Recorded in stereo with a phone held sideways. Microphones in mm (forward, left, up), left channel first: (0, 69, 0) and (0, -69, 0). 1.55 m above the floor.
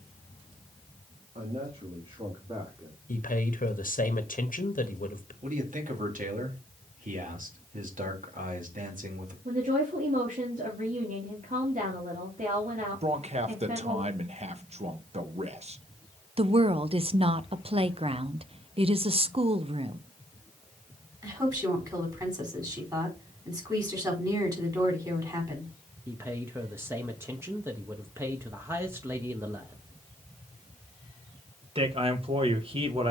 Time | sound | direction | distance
1.4 | a man speaking | 55° right (ahead or behind) | 2.5 m
3.1 | a man speaking | 75° left (ahead or behind) | 1.1 m
5.4 | a man speaking | 65° right (ahead or behind) | 3 m
9.4 | a woman speaking | 65° right (ahead or behind) | 2.5 m
13.0 | a man speaking | 50° right (ahead or behind) | 1.1 m
16.4 | a woman speaking | 40° right (ahead or behind) | 0.7 m
21.2 | a woman speaking | 25° right (ahead or behind) | 5 m
26.1 | a man speaking | 15° right (ahead or behind) | 1.1 m
31.8 | a man speaking | 40° right (ahead or behind) | 2.0 m